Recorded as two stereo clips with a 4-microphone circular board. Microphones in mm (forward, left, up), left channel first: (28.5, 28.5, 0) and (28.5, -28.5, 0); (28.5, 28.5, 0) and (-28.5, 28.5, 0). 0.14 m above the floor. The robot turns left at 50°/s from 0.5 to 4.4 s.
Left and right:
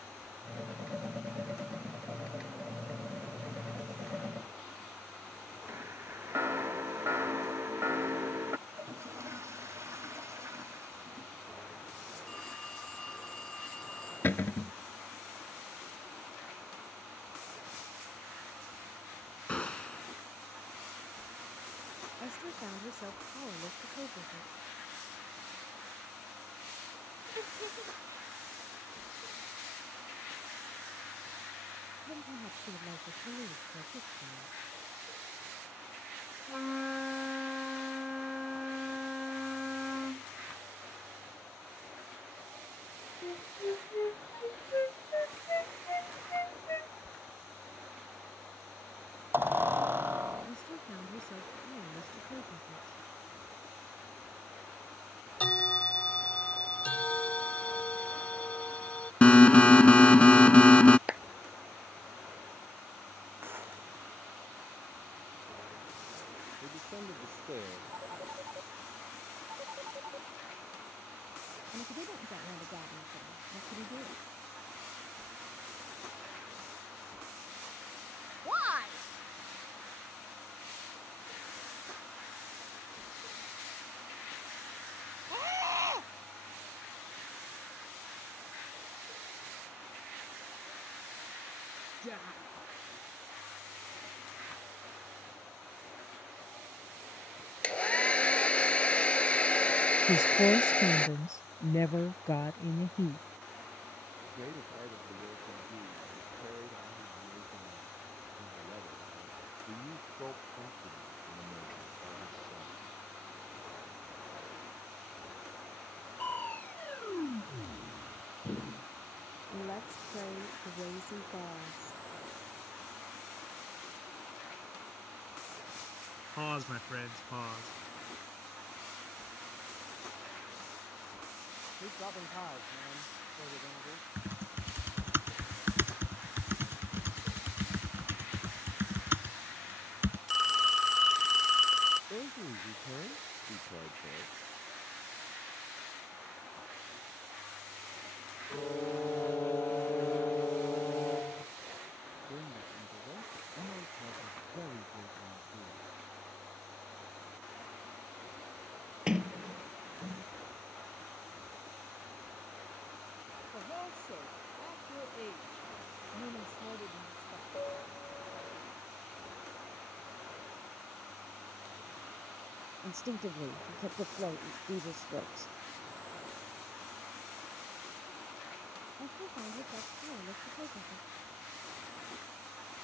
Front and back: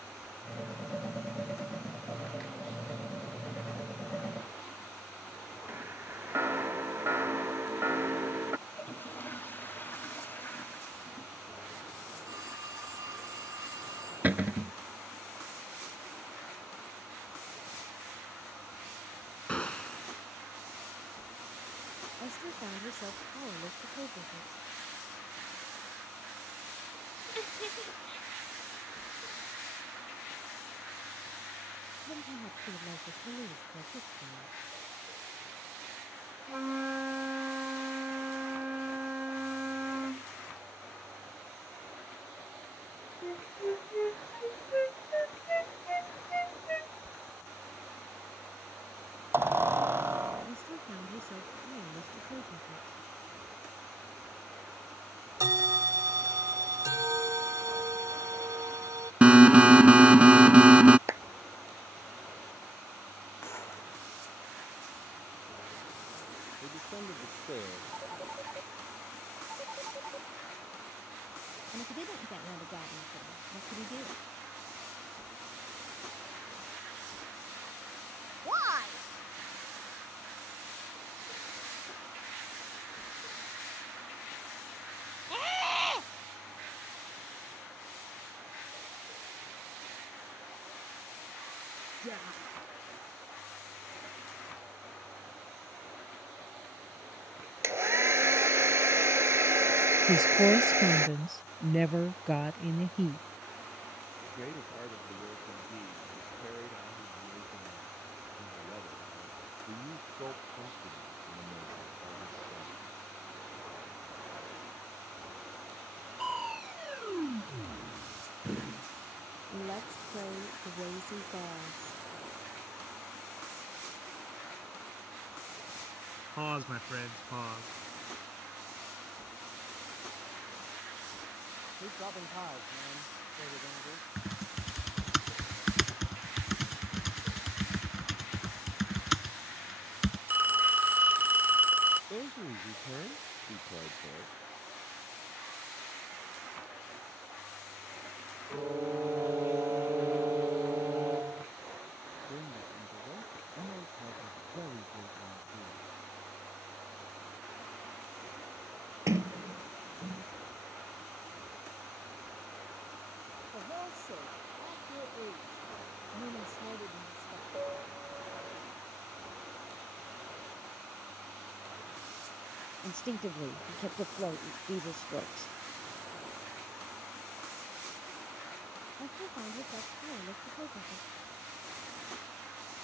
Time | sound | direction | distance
5.7 | a chime | 130° right | ?
8.7 | a toilet flushing | 55° right | ?
12.2 | a phone ringing | 170° left | ?
14.2 | a cupboard door | 125° left | ?
19.5 | a gunshot | 45° left | ?
22.2 | a woman speaking | 165° right | ?
27.4 | a giggle | 75° right | ?
32.1 | a woman speaking | 40° right | ?
36.5 | a flute | 160° right | ?
43.2 | a flute | 65° left | ?
47.0 | a squeak | 135° right | ?
50.5 | a woman speaking | 160° left | ?
55.4 | a bell | 155° left | ?
59.2 | an alarm | 135° left | ?
61.1 | a clap | 150° right | ?
63.4 | a gunshot | 40° right | ?
66.6 | a man speaking | 50° right | ?
67.9 | a phone ringing | 100° right | ?
71.7 | a woman speaking | 80° right | ?
78.5 | a shout | 150° right | ?
85.3 | a scream | 90° right | ?
92.0 | a woman speaking | 165° left | ?
97.6 | a hair dryer | 150° left | ?
100.1 | a woman speaking | 90° left | ?
104.3 | a man speaking | 90° right | ?
109.7 | a man speaking | 175° left | ?
116.2 | crushing | 110° left | ?
119.5 | a woman speaking | 135° left | ?
126.4 | a man speaking | 175° right | ?
131.8 | a man speaking | 155° left | ?
134.2 | typing on a keyboard | 100° right | ?
140.3 | a phone ringing | 170° right | ?
142.1 | a man speaking | 70° left | ?
148.5 | a violin | 135° left | ?
152.3 | a man speaking | 150° right | ?
159.1 | a sliding door | 160° right | ?
163.5 | a woman speaking | 160° left | ?
167.5 | a piano | 120° left | ?
172.8 | a woman speaking | 75° right | ?
179.0 | a woman speaking | 90° right | ?